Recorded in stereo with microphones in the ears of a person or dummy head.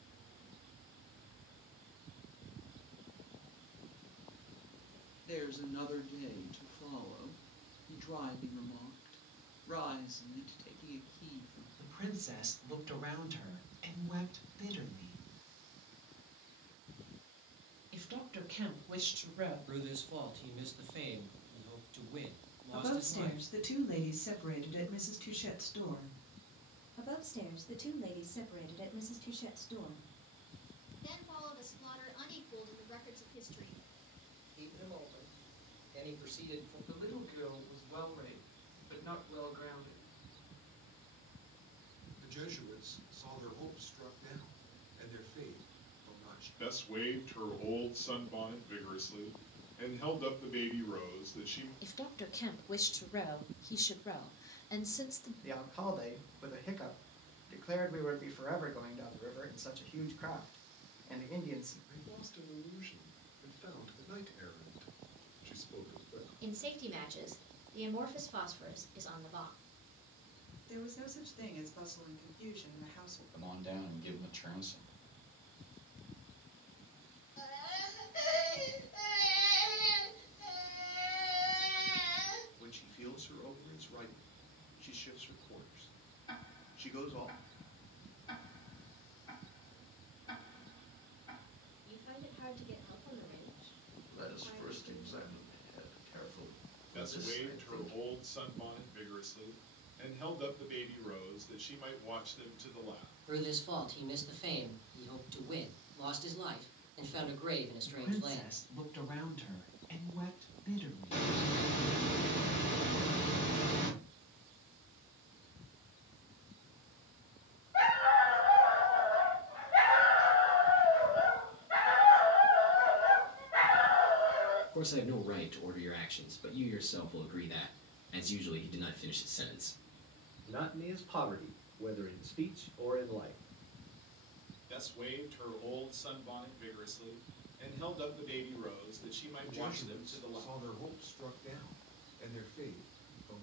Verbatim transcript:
"There's another day to follow," he dryly remarked, rising and taking a key from the princess looked around her and wept bitterly. If Doctor Kemp wished to row, through this fault he missed the fame he hoped to win. Above stairs the two ladies separated at Missus Touchette's door. Above stairs the two ladies separated at Missus Touchette's door. Then followed a slaughter unequaled in the records of history. Even a moment. Then he proceeded. The little girl was well read, but not well grounded. The Jesuits saw their hopes struck down, and their faith, though not... Bess waved her old sunbonnet vigorously, and held up the baby Rose that she... If Doctor Kemp wished to row, he should row, and since the... The alcalde, with a hiccup, declared we would be forever going down the river in such a huge craft, and the Indians... They lost an illusion and found a knight-errant. She spoke of Beth. In safety matches, the amorphous phosphorus is on the bottom. There was no such thing as bustle and confusion in the household. Come on down and give him a trouncing. When she feels her ovaries ripen, she shifts her quarters. She goes off. You find it hard to get help on the range? Let us first examine the head carefully. Bess waved her old sunbonnet vigorously and held up the baby Rose that she might watch them to the last. Through this fault he missed the fame he hoped to win, lost his life, and found a grave in a strange land. The princess looked around her and wept bitterly. Of course I have no right to order your actions, but you yourself will agree that, as usually, he did not finish his sentence. Monotony is poverty, whether in speech or in life. Bess waved her old sunbonnet vigorously and held up the baby Rose that she might watch them to the light. Saw their hopes struck down, and their faith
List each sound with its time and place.
5.2 s a woman speaking: 40° left (ahead or behind), 0.5 m
11.8 s a woman speaking: 25° right (ahead or behind), 1.5 m
17.9 s a woman speaking: 55° right (ahead or behind), 0.6 m
19.7 s a man speaking: 55° right (ahead or behind), 0.6 m
22.7 s a woman speaking: 60° left (ahead or behind), 0.7 m
27.0 s a woman speaking: 20° left (ahead or behind), 0.9 m
31.0 s a woman speaking: 25° left (ahead or behind), 0.6 m
34.6 s a man speaking: 15° right (ahead or behind), 1.4 m
36.9 s a woman speaking: 15° left (ahead or behind), 1.6 m
42.2 s a man speaking: 25° right (ahead or behind), 1.5 m
46.6 s a man speaking: 10° left (ahead or behind), 1.2 m
51.8 s a woman speaking: 15° left (ahead or behind), 0.5 m
55.4 s a man speaking: 5° left (ahead or behind), 0.7 m
61.9 s a man speaking: 10° left (ahead or behind), 1.4 m
66.4 s a woman speaking: 40° right (ahead or behind), 1.2 m
70.7 s a woman speaking: 25° left (ahead or behind), 1.2 m
73.3 s a man speaking: 15° left (ahead or behind), 1.4 m
77.4 s a baby crying: 40° left (ahead or behind), 0.7 m
82.6 s a man speaking: 35° left (ahead or behind), 0.6 m
86.3 s ticking: 20° left (ahead or behind), 1.1 m
91.8 s a woman speaking: 35° left (ahead or behind), 1.0 m
94.1 s a man speaking: 65° left (ahead or behind), 1.1 m
96.9 s a man speaking: centre (ahead or behind), 0.9 m
103.3 s a man speaking: 25° right (ahead or behind), 1.3 m
107.8 s a woman speaking: 10° left (ahead or behind), 0.8 m
111.1 s a hiss: 30° left (ahead or behind), 1.1 m
117.7 s a dog barking: 10° left (ahead or behind), 1.5 m
124.7 s a man speaking: 55° left (ahead or behind), 0.5 m
130.4 s a man speaking: 15° right (ahead or behind), 0.6 m
134.7 s a man speaking: 25° right (ahead or behind), 1.5 m
139.4 s a man speaking: 10° left (ahead or behind), 1.3 m